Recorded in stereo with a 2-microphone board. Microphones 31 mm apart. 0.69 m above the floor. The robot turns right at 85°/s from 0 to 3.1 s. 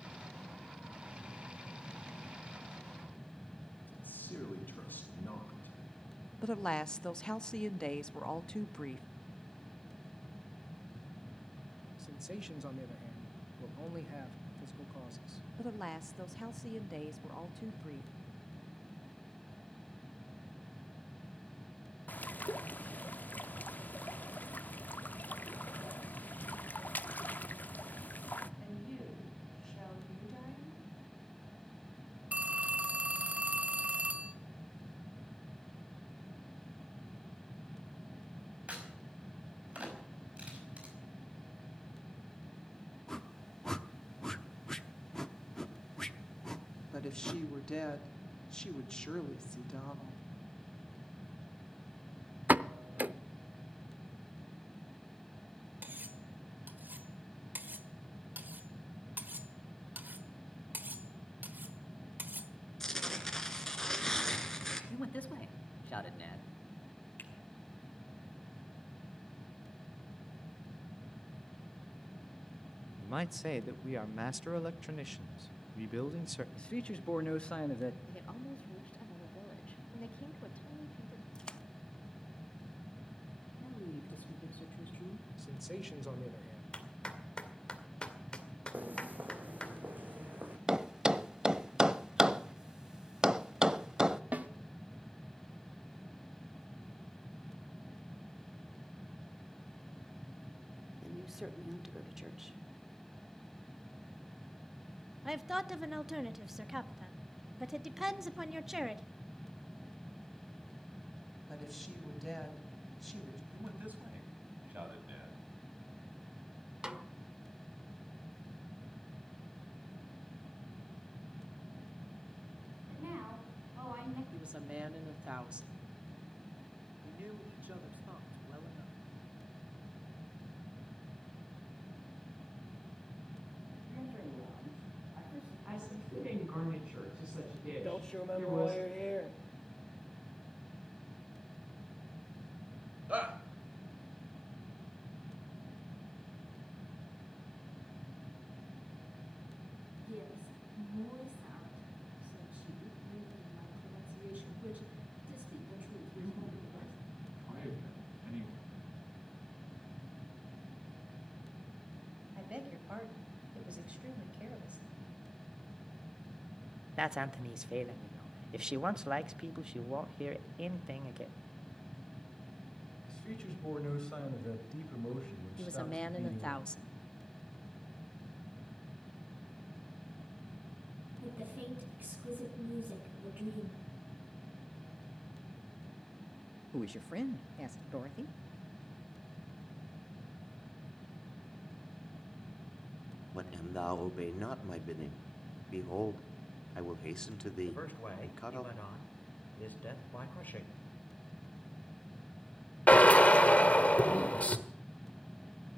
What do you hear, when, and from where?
3.9 s a man speaking: 80° left, 4.5 m
6.4 s a woman speaking: 25° left (ahead or behind), 0.5 m
12.0 s a man speaking: 10° right (ahead or behind), 0.9 m
15.6 s a woman speaking: 5° left (ahead or behind), 0.5 m
22.1 s a bird: 70° left (ahead or behind), 0.8 m
28.6 s a woman speaking: 10° left (ahead or behind), 5 m
32.3 s a phone ringing: 50° right (ahead or behind), 2 m
38.7 s a crack: 45° right (ahead or behind), 5 m
43.1 s a whoosh: 15° left (ahead or behind), 0.9 m
46.9 s a woman speaking: 25° left (ahead or behind), 1.4 m
52.5 s a pop: 65° right (ahead or behind), 0.5 m
55.8 s cutlery clinking: 85° right, 1.1 m
62.8 s tearing paper: 15° left (ahead or behind), 2 m
64.9 s a man speaking: 50° left (ahead or behind), 1.6 m
67.2 s a finger snap: 80° left, 4.5 m
73.0 s a man speaking: 5° right (ahead or behind), 0.5 m
76.5 s a man speaking: 35° left (ahead or behind), 0.9 m
78.1 s a woman speaking: 45° left (ahead or behind), 1.4 m
81.3 s a splash: 30° left (ahead or behind), 0.6 m
83.6 s a woman speaking: 65° left (ahead or behind), 1.9 m
85.4 s a man speaking: 5° right (ahead or behind), 1.8 m
86.7 s a clap: 30° left (ahead or behind), 2.5 m
88.7 s footsteps: 70° right (ahead or behind), 2 m
90.7 s a thud: 25° right (ahead or behind), 0.6 m
94.3 s a snare drum: 60° right (ahead or behind), 1.4 m
101.0 s a woman speaking: 10° right (ahead or behind), 1.6 m
105.2 s a woman speaking: 10° right (ahead or behind), 1.0 m
111.5 s a woman speaking: centre (ahead or behind), 4 m
113.5 s a man speaking: 60° right (ahead or behind), 5 m
116.8 s a snare drum: 25° right (ahead or behind), 1.4 m
122.9 s a woman speaking: 75° right (ahead or behind), 5 m
124.3 s a woman speaking: 40° right (ahead or behind), 1.5 m
127.0 s a man speaking: 60° right (ahead or behind), 1.7 m
133.9 s a man speaking: 45° right (ahead or behind), 5 m
135.7 s a woman speaking: 40° right (ahead or behind), 8 m
137.8 s a man speaking: 20° left (ahead or behind), 1.0 m
143.1 s a shout: 45° right (ahead or behind), 2.5 m
150.1 s a woman speaking: 55° right (ahead or behind), 6 m
156.2 s a man speaking: 30° right (ahead or behind), 8 m
162.3 s a woman speaking: 40° right (ahead or behind), 3.5 m
167.0 s a man speaking: 25° right (ahead or behind), 0.8 m
173.1 s a man speaking: 25° left (ahead or behind), 3 m
175.6 s a woman speaking: 30° left (ahead or behind), 0.7 m
181.2 s a woman speaking: 75° right (ahead or behind), 6 m
186.7 s a man speaking: centre (ahead or behind), 0.5 m
193.3 s a man speaking: 20° left (ahead or behind), 1.1 m
197.7 s a man speaking: 65° left (ahead or behind), 2.5 m
202.9 s a drill: 50° left (ahead or behind), 1.5 m